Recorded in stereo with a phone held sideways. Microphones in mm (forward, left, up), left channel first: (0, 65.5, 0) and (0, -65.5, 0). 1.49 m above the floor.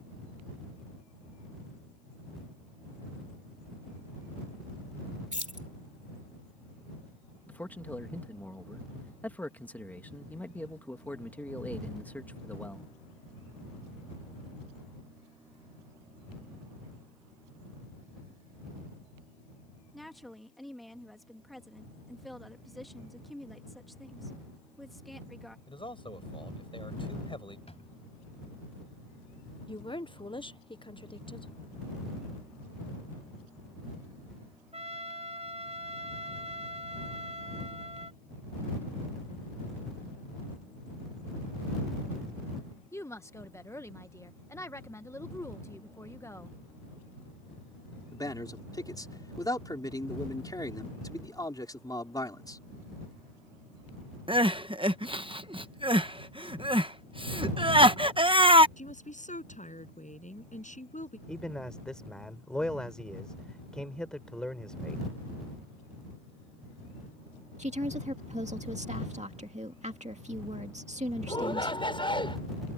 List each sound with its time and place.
5.3 s keys jangling: 80° right
7.5 s a man speaking: 15° left (ahead or behind)
19.9 s a woman speaking: centre (ahead or behind)
25.7 s a man speaking: 45° left (ahead or behind)
27.7 s a drawer: 55° left (ahead or behind)
29.7 s a woman speaking: 40° left (ahead or behind)
34.7 s a trumpet: 60° right (ahead or behind)
42.9 s a woman speaking: 25° left (ahead or behind)
48.1 s a man speaking: 30° left (ahead or behind)
54.3 s crying: 45° right (ahead or behind)
58.8 s a woman speaking: 80° left
61.3 s a man speaking: 5° left (ahead or behind)
67.6 s a woman speaking: 70° right (ahead or behind)
71.3 s a shout: 40° left (ahead or behind)